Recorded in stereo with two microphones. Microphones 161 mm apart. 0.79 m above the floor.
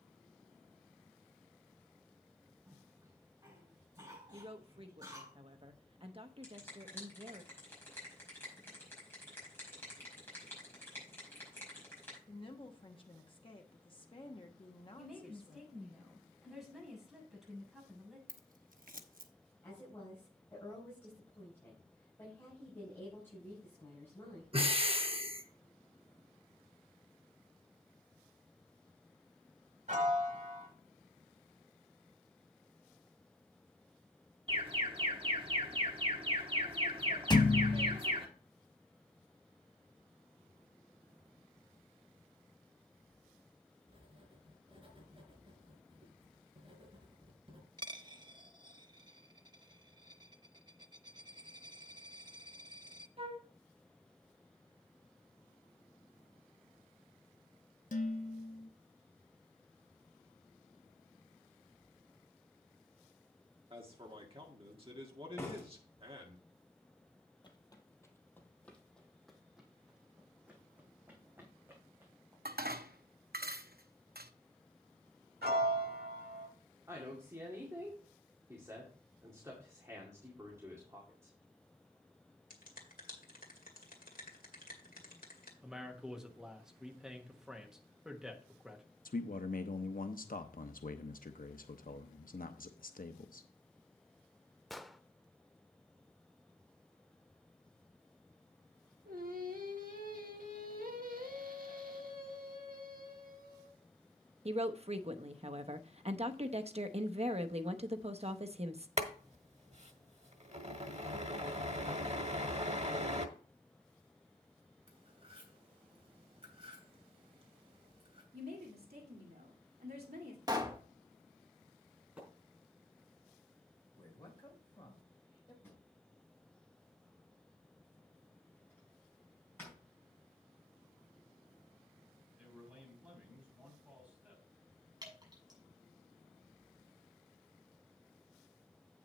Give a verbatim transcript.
He wrote frequently, however, and Doctor Dexter invariably. The nimble Frenchman escaped, with the Spaniard being now. You made a mistake, you know, and there's many a slip between the cup and the lip. As it was, the Earl was disappointed, but had he been able to read the Squire's mind... As for my countenance, it is what it is, and... I don't see anything, he said, and stuffed his hands deeper into his pockets. America was at last repaying to France her debt of gratitude. Sweetwater made only one stop on his way to Mister Gray's hotel rooms, and that was at the stables. He wrote frequently, however, and Doctor Dexter invariably went to the post office himself. You may be mistaken, you know, and there's many a... Where'd what come from? Yep. They were lame Flemings, one false step.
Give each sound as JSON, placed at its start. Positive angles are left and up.
{"t": 2.7, "sound": "a cough", "side_deg": -20, "distance_m": 6.5}
{"t": 4.3, "sound": "a woman speaking", "side_deg": -35, "distance_m": 1.0}
{"t": 6.4, "sound": "a finger snap", "side_deg": 15, "distance_m": 5.0}
{"t": 12.3, "sound": "a woman speaking", "side_deg": 35, "distance_m": 1.1}
{"t": 14.9, "sound": "a woman speaking", "side_deg": 0, "distance_m": 6.5}
{"t": 18.3, "sound": "scissors", "side_deg": -60, "distance_m": 1.0}
{"t": 19.6, "sound": "a woman speaking", "side_deg": 15, "distance_m": 4.5}
{"t": 24.5, "sound": "breathing", "side_deg": -35, "distance_m": 0.8}
{"t": 29.9, "sound": "a piano", "side_deg": -45, "distance_m": 1.1}
{"t": 34.5, "sound": "an alarm", "side_deg": -30, "distance_m": 1.4}
{"t": 37.3, "sound": "a thud", "side_deg": 25, "distance_m": 0.7}
{"t": 43.9, "sound": "writing", "side_deg": -35, "distance_m": 4.5}
{"t": 47.8, "sound": "a dropped coin", "side_deg": -25, "distance_m": 0.6}
{"t": 53.2, "sound": "a flute", "side_deg": -35, "distance_m": 0.7}
{"t": 57.9, "sound": "dishes clattering", "side_deg": 55, "distance_m": 0.7}
{"t": 63.7, "sound": "a man speaking", "side_deg": -35, "distance_m": 1.7}
{"t": 65.4, "sound": "a door slam", "side_deg": 15, "distance_m": 2.5}
{"t": 67.4, "sound": "footsteps", "side_deg": 30, "distance_m": 1.5}
{"t": 72.5, "sound": "dishes clattering", "side_deg": -75, "distance_m": 0.6}
{"t": 75.4, "sound": "a piano", "side_deg": -85, "distance_m": 1.5}
{"t": 76.9, "sound": "a woman speaking", "side_deg": -20, "distance_m": 2.0}
{"t": 82.5, "sound": "a finger snap", "side_deg": 65, "distance_m": 2.0}
{"t": 85.6, "sound": "a man speaking", "side_deg": -5, "distance_m": 1.3}
{"t": 89.0, "sound": "a man speaking", "side_deg": 60, "distance_m": 0.7}
{"t": 94.7, "sound": "an explosion", "side_deg": 0, "distance_m": 0.5}
{"t": 99.0, "sound": "singing", "side_deg": -60, "distance_m": 1.5}
{"t": 104.5, "sound": "a woman speaking", "side_deg": -40, "distance_m": 0.7}
{"t": 109.0, "sound": "boiling", "side_deg": -45, "distance_m": 1.0}
{"t": 114.9, "sound": "cutlery clinking", "side_deg": -35, "distance_m": 3.0}
{"t": 118.3, "sound": "a woman speaking", "side_deg": -70, "distance_m": 2.0}
{"t": 120.5, "sound": "a pop", "side_deg": -25, "distance_m": 1.1}
{"t": 122.2, "sound": "a splash", "side_deg": -5, "distance_m": 5.5}
{"t": 124.0, "sound": "a man speaking", "side_deg": 25, "distance_m": 3.5}
{"t": 125.6, "sound": "a drawer", "side_deg": 15, "distance_m": 4.5}
{"t": 132.4, "sound": "a man speaking", "side_deg": -10, "distance_m": 4.5}
{"t": 135.0, "sound": "dripping", "side_deg": -25, "distance_m": 6.0}